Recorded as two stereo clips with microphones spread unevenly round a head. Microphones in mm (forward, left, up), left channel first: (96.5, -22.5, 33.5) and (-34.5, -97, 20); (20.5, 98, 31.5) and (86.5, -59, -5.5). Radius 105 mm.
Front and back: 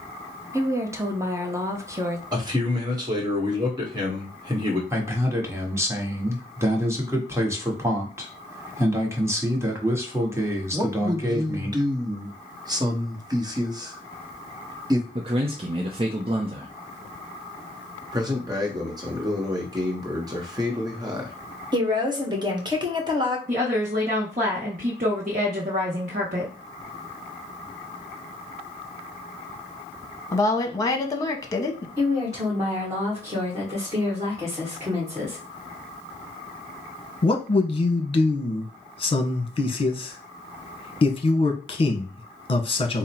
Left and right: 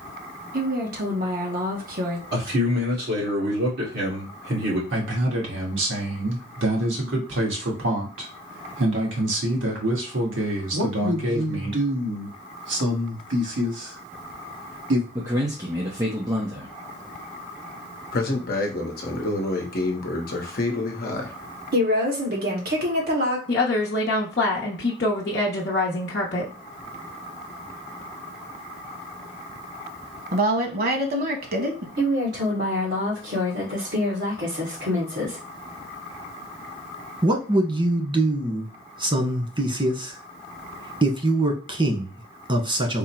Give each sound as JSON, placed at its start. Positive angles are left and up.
{"t": 0.5, "sound": "a woman speaking", "azimuth_deg": -85, "distance_m": 1.0}
{"t": 2.3, "sound": "a man speaking", "azimuth_deg": -90, "distance_m": 1.5}
{"t": 4.9, "sound": "a man speaking", "azimuth_deg": -75, "distance_m": 1.5}
{"t": 10.7, "sound": "a man speaking", "azimuth_deg": -85, "distance_m": 1.2}
{"t": 15.2, "sound": "a man speaking", "azimuth_deg": -120, "distance_m": 0.7}
{"t": 18.1, "sound": "a man speaking", "azimuth_deg": 155, "distance_m": 0.9}
{"t": 21.7, "sound": "a woman speaking", "azimuth_deg": -90, "distance_m": 1.5}
{"t": 23.5, "sound": "a woman speaking", "azimuth_deg": 160, "distance_m": 0.7}
{"t": 30.3, "sound": "a woman speaking", "azimuth_deg": -40, "distance_m": 1.2}
{"t": 32.0, "sound": "a woman speaking", "azimuth_deg": -80, "distance_m": 1.9}
{"t": 37.2, "sound": "a man speaking", "azimuth_deg": -20, "distance_m": 1.1}